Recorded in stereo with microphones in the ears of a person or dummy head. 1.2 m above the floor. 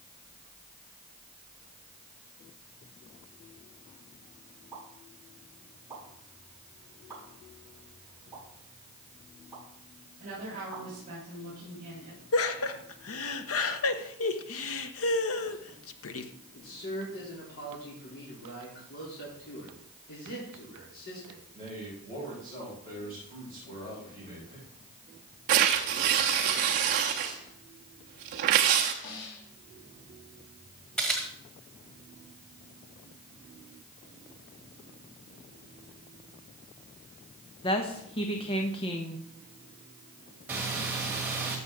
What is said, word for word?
Another hour was spent in looking in at... It's pretty... It served as an apology for me to ride close up to her, as if to her assistant. Nay, war itself bears fruits whereof he may think. Thus he became king.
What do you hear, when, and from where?
4.7 s a pop: 15° right (ahead or behind), 6.5 m
10.2 s a woman speaking: 45° right (ahead or behind), 5 m
12.3 s laughter: 65° left (ahead or behind), 1.0 m
16.5 s a man speaking: 65° left (ahead or behind), 3.5 m
21.5 s a man speaking: 25° left (ahead or behind), 5 m
25.5 s tearing paper: 35° right (ahead or behind), 0.8 m
29.0 s a snare drum: 85° left, 2 m
31.0 s a camera shutter: 5° left (ahead or behind), 1.6 m
37.6 s a woman speaking: 25° left (ahead or behind), 0.9 m
40.5 s breathing: 5° right (ahead or behind), 1.2 m